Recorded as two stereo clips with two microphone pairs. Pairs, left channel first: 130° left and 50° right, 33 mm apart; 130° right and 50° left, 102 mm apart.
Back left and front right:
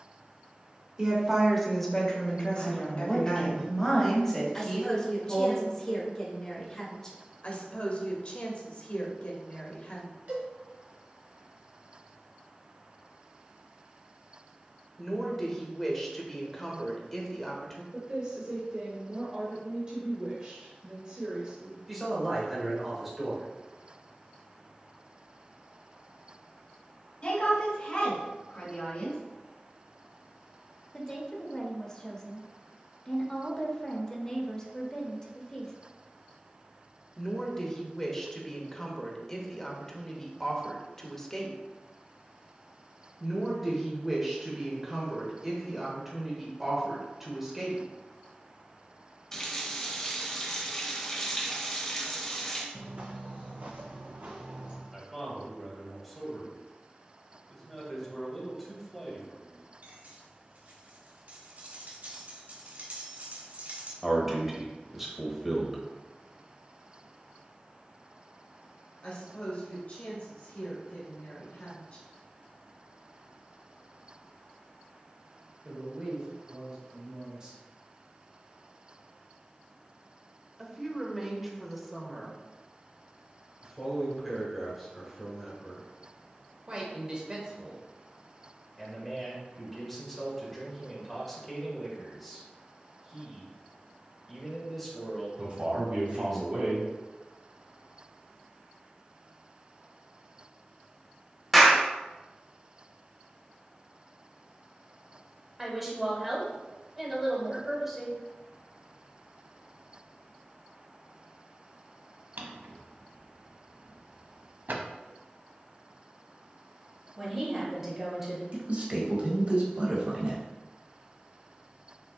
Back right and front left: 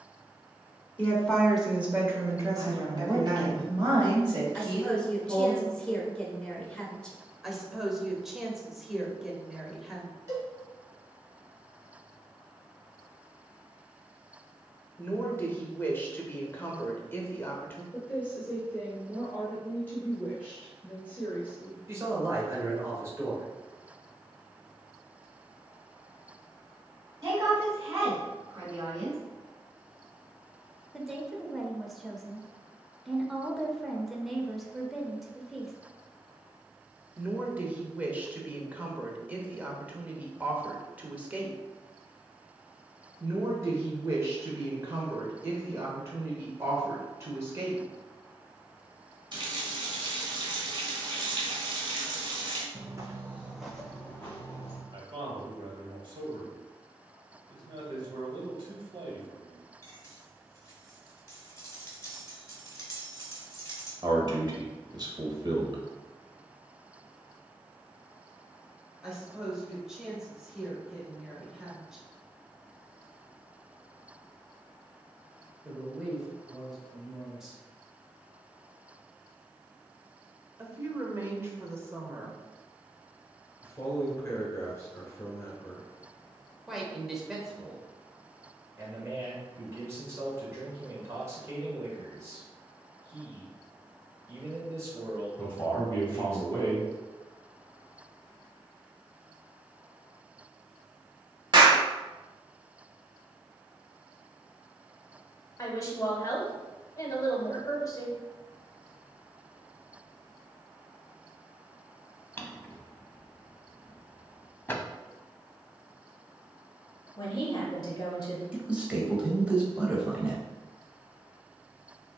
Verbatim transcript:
He had fires in his bedroom and dressing I room every wouldn't night. get mine, said I Keith. suppose you have Well, chances here at getting married, haven't you? I suppose you have chances here at getting married, haven't you? Nor did he wish to be encumbered if the opportunity... But this is a thing more ardently to be wished than seriously. He saw a light under an office door. Take off his head, cried the audience. The day for the wedding was chosen, and all their friends and neighbors were bidden to the feast. Nor did he wish to be encumbered if the opportunity offered to escape. Nor did he wish to be encumbered if the opportunity offered to escape. I followed rather more soberly. His methods were a little too flighty for me. Our duty is fulfilled. I suppose you have chances here of getting married, haven't you? The relief was enormous. A few remained for the summer. The following paragraphs are from that work. Quite indispensable. And the man who gives himself to drinking intoxicating liquors, he, even in this world... So far we have found a way. I wish you all health and a little more courtesy. When he happened to go into the... It was stapled in with his butterfly net.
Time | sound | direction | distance
1.0 | a woman speaking | 80° right | 1.0 m
2.6 | a woman speaking | 60° left | 1.6 m
4.5 | a woman speaking | 165° left | 1.0 m
7.4 | a woman speaking | 135° left | 1.0 m
10.3 | a cowbell | 10° right | 1.9 m
15.0 | a woman speaking | 165° right | 1.0 m
17.9 | a woman speaking | 75° right | 1.2 m
21.9 | a man speaking | 30° left | 1.5 m
27.2 | a woman speaking | 95° left | 1.8 m
30.9 | a woman speaking | 140° left | 0.8 m
37.2 | a woman speaking | 85° left | 0.8 m
43.2 | a woman speaking | 30° left | 0.9 m
49.3 | a running tap | 60° left | 1.2 m
52.7 | footsteps | 5° left | 1.0 m
54.9 | a man speaking | 45° left | 1.6 m
59.8 | cutlery clinking | 75° right | 1.3 m
64.0 | a man speaking | 30° left | 1.1 m
69.0 | a woman speaking | 130° left | 1.6 m
75.6 | a man speaking | 30° right | 1.6 m
80.6 | a woman speaking | 35° left | 0.8 m
83.6 | a man speaking | 135° right | 1.6 m
86.7 | a man speaking | 30° right | 0.9 m
88.8 | a man speaking | 50° left | 1.4 m
95.4 | a man speaking | 70° right | 2 m
101.5 | a clap | 45° left | 0.9 m
105.6 | a woman speaking | 130° right | 1.1 m
112.4 | a drawer | 65° right | 0.5 m
117.2 | a woman speaking | 120° right | 1.0 m
118.5 | a man speaking | 25° right | 1.3 m